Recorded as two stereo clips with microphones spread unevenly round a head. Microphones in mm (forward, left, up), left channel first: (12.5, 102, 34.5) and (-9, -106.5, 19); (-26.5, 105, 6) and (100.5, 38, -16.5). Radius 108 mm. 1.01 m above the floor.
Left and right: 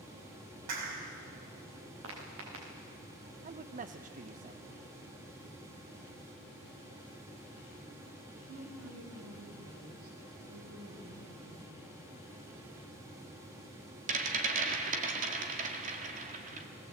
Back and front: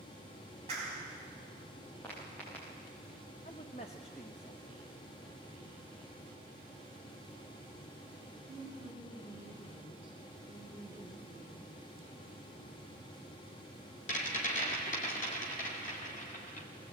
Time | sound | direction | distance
0.7 | a clap | 95° right | 5 m
2.0 | footsteps | 125° right | 6.5 m
3.4 | a man speaking | 145° right | 0.6 m
8.5 | a woman speaking | 95° right | 7.5 m
14.1 | a rattle | 150° right | 1.9 m